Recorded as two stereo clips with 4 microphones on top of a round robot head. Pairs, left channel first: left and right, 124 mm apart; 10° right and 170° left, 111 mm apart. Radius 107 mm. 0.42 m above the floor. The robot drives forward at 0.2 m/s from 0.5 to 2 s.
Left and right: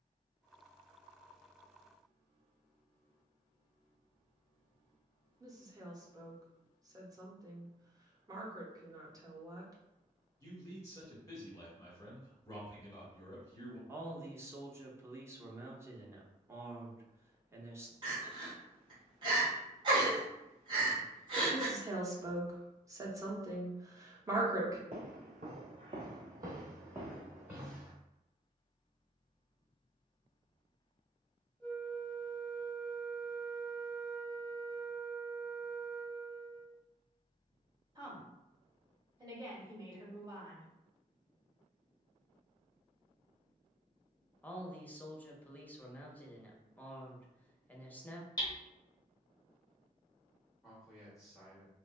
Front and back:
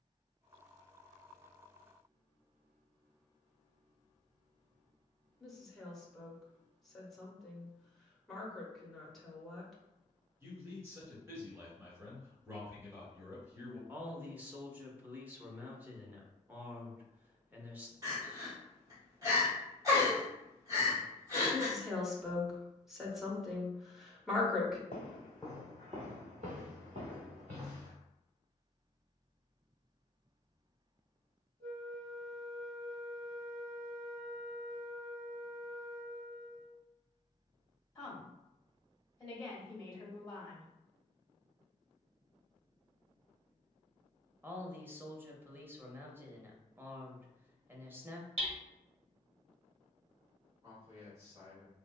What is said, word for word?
Missus Hale spoke, said something. Margaret could not tell what. You lead such a busy life, my friend, romping about Europe here. All these soldier police were mounted and armed, and there's. Missus Hale spoke, said something. Margaret could. Come. And again he made her move on. All these soldier police were mounted and armed, and their snap. Promptly at silent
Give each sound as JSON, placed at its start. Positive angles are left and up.
{"t": 5.4, "sound": "a woman speaking", "azimuth_deg": -95, "distance_m": 0.9}
{"t": 10.4, "sound": "a man speaking", "azimuth_deg": 130, "distance_m": 1.5}
{"t": 13.9, "sound": "a man speaking", "azimuth_deg": -135, "distance_m": 0.8}
{"t": 18.0, "sound": "crying", "azimuth_deg": -135, "distance_m": 1.6}
{"t": 21.5, "sound": "a woman speaking", "azimuth_deg": -105, "distance_m": 0.8}
{"t": 24.9, "sound": "footsteps", "azimuth_deg": -50, "distance_m": 0.6}
{"t": 31.6, "sound": "a flute", "azimuth_deg": 170, "distance_m": 0.8}
{"t": 38.0, "sound": "a woman speaking", "azimuth_deg": -85, "distance_m": 1.2}
{"t": 44.4, "sound": "a man speaking", "azimuth_deg": 140, "distance_m": 0.7}
{"t": 48.4, "sound": "hammering", "azimuth_deg": 145, "distance_m": 1.0}
{"t": 50.6, "sound": "a man speaking", "azimuth_deg": -175, "distance_m": 1.2}